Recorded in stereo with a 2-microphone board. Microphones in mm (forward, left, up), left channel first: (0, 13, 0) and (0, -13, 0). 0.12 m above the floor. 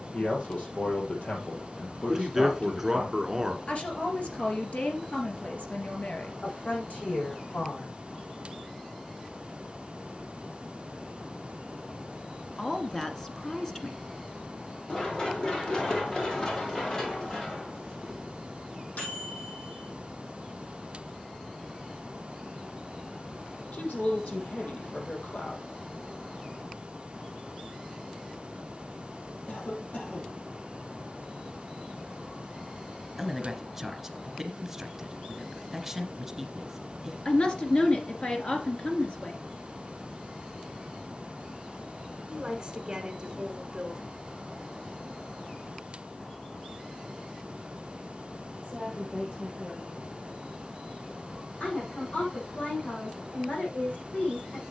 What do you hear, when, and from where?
0.1 s a man speaking: 60° left (ahead or behind), 4 m
2.1 s a man speaking: 15° right (ahead or behind), 1.3 m
3.7 s a woman speaking: 55° left (ahead or behind), 2.5 m
6.4 s a woman speaking: 80° left, 7 m
12.6 s a woman speaking: 25° left (ahead or behind), 1.3 m
14.9 s running footsteps: 30° left (ahead or behind), 7 m; by 18.2 s 25° left (ahead or behind), 5 m
19.0 s a microwave: 75° left (ahead or behind), 5.5 m
23.7 s a woman speaking: 70° left (ahead or behind), 3.5 m
29.5 s a cough: 65° left (ahead or behind), 5.5 m
33.2 s a man speaking: 5° right (ahead or behind), 1.6 m
37.2 s a woman speaking: 40° left (ahead or behind), 2 m
42.3 s a woman speaking: 20° right (ahead or behind), 1.4 m
48.6 s a woman speaking: 45° left (ahead or behind), 4 m
51.6 s a woman speaking: 70° left (ahead or behind), 6 m